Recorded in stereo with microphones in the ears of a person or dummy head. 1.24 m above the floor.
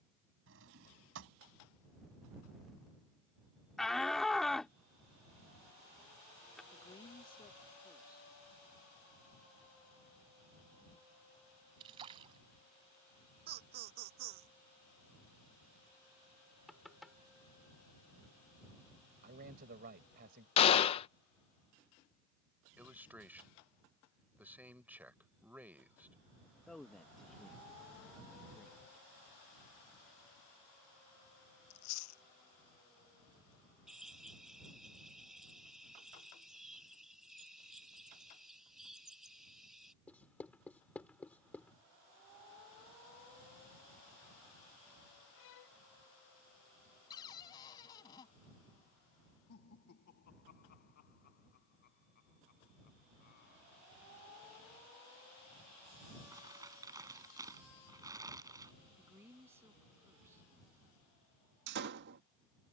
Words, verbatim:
Ah! Green silk purse. I ran to the right, passing. Illustration. The same check raised. Go then, king.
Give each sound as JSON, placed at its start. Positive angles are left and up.
{"t": 0.5, "sound": "a drawer", "side_deg": -75}
{"t": 3.8, "sound": "a shout", "side_deg": 5}
{"t": 6.7, "sound": "a woman speaking", "side_deg": 25}
{"t": 11.8, "sound": "a splash", "side_deg": -30}
{"t": 13.5, "sound": "laughter", "side_deg": -50}
{"t": 16.7, "sound": "knocking", "side_deg": 0}
{"t": 19.2, "sound": "a man speaking", "side_deg": -50}
{"t": 20.6, "sound": "a gunshot", "side_deg": 30}
{"t": 22.8, "sound": "a man speaking", "side_deg": -5}
{"t": 26.7, "sound": "a man speaking", "side_deg": 5}
{"t": 31.7, "sound": "chewing", "side_deg": 80}
{"t": 33.9, "sound": "a drill", "side_deg": -5}
{"t": 40.1, "sound": "writing", "side_deg": 10}
{"t": 45.4, "sound": "a violin", "side_deg": 70}
{"t": 47.1, "sound": "a cupboard door", "side_deg": 25}
{"t": 49.5, "sound": "laughter", "side_deg": 60}
{"t": 56.3, "sound": "crumpling", "side_deg": -20}
{"t": 59.0, "sound": "a woman speaking", "side_deg": -15}
{"t": 61.7, "sound": "a door slam", "side_deg": -60}